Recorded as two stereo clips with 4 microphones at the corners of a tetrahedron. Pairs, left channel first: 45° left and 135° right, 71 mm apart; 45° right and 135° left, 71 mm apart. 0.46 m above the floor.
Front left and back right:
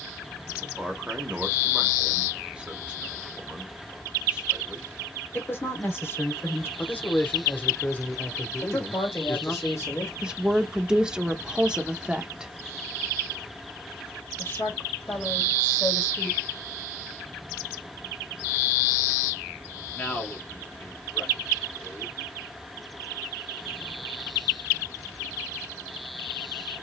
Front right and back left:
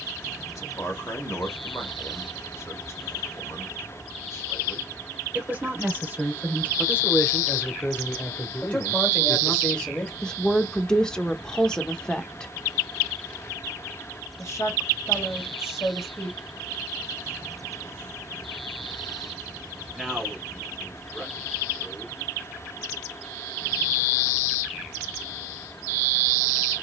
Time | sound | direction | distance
0.5 | a man speaking | 70° right | 1.5 m
5.3 | a woman speaking | 85° left | 1.1 m
6.8 | a man speaking | 10° right | 1.1 m
8.6 | a man speaking | 20° left | 1.9 m
10.2 | a woman speaking | 90° right | 0.7 m
14.4 | a woman speaking | 5° right | 1.6 m
19.9 | a man speaking | 40° left | 1.4 m